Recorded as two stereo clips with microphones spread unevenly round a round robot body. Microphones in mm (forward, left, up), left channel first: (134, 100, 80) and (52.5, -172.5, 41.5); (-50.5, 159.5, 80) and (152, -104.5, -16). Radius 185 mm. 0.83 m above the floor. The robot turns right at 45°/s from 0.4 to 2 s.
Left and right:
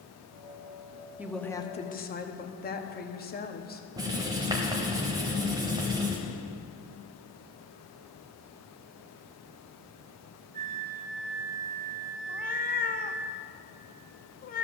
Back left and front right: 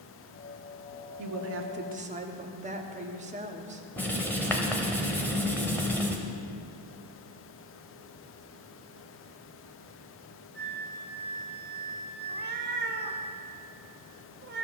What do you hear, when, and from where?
1.2 s a woman speaking: 25° right, 1.2 m; by 3.8 s 10° left, 1.2 m
4.0 s writing: 170° left, 0.6 m
10.5 s a flute: 120° right, 2 m
12.3 s a cat meowing: 10° left, 0.7 m